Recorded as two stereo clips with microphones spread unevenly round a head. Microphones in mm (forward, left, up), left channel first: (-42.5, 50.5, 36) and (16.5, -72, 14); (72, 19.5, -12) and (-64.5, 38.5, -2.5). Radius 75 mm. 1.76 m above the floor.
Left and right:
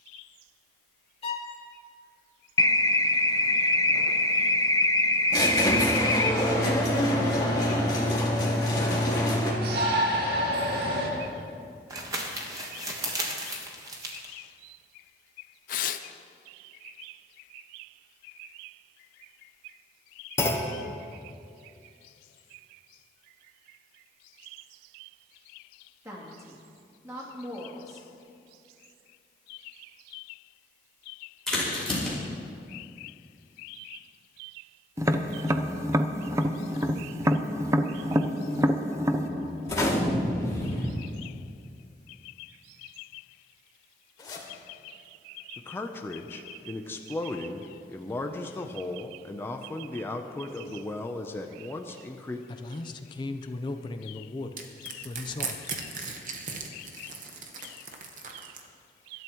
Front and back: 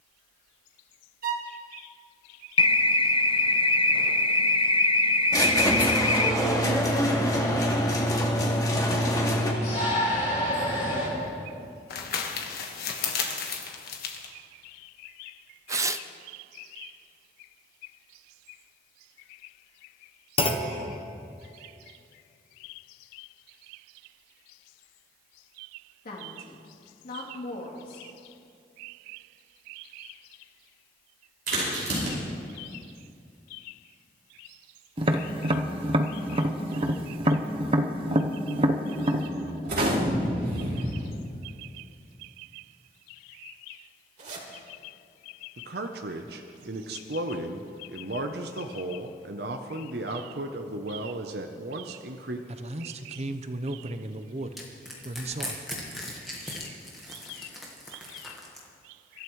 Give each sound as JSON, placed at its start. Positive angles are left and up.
{"t": 1.2, "sound": "a violin", "azimuth_deg": 160, "distance_m": 1.3}
{"t": 2.6, "sound": "an alarm", "azimuth_deg": 45, "distance_m": 0.6}
{"t": 5.3, "sound": "a squeak", "azimuth_deg": 55, "distance_m": 2.0}
{"t": 9.6, "sound": "a shout", "azimuth_deg": -60, "distance_m": 3.0}
{"t": 11.9, "sound": "crumpling", "azimuth_deg": 5, "distance_m": 1.5}
{"t": 15.7, "sound": "tearing paper", "azimuth_deg": 110, "distance_m": 0.5}
{"t": 20.4, "sound": "a clunk", "azimuth_deg": 45, "distance_m": 1.0}
{"t": 26.1, "sound": "a woman speaking", "azimuth_deg": 10, "distance_m": 3.0}
{"t": 31.5, "sound": "a crack", "azimuth_deg": -160, "distance_m": 5.0}
{"t": 35.0, "sound": "tapping", "azimuth_deg": -140, "distance_m": 0.8}
{"t": 39.6, "sound": "a gunshot", "azimuth_deg": 180, "distance_m": 2.5}
{"t": 44.2, "sound": "a zipper", "azimuth_deg": 165, "distance_m": 2.0}
{"t": 45.6, "sound": "a man speaking", "azimuth_deg": -170, "distance_m": 0.7}
{"t": 52.5, "sound": "a man speaking", "azimuth_deg": 155, "distance_m": 0.7}
{"t": 54.6, "sound": "crushing", "azimuth_deg": -100, "distance_m": 1.3}